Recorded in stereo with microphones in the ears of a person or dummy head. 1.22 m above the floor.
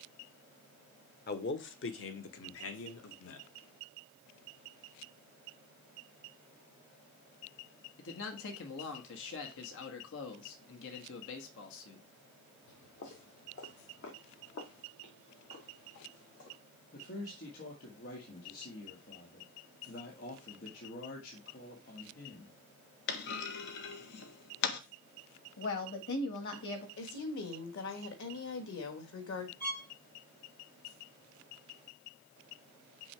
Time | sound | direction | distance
1.3 | a man speaking | 45° left (ahead or behind) | 0.9 m
8.0 | a man speaking | 65° left (ahead or behind) | 1.6 m
12.7 | footsteps | 60° left (ahead or behind) | 2.5 m
16.9 | a man speaking | 50° left (ahead or behind) | 1.8 m
23.1 | a clunk | 55° left (ahead or behind) | 1.3 m
25.6 | a woman speaking | 65° left (ahead or behind) | 1.8 m
27.0 | a woman speaking | 70° left (ahead or behind) | 1.6 m
29.6 | a violin | 5° left (ahead or behind) | 5 m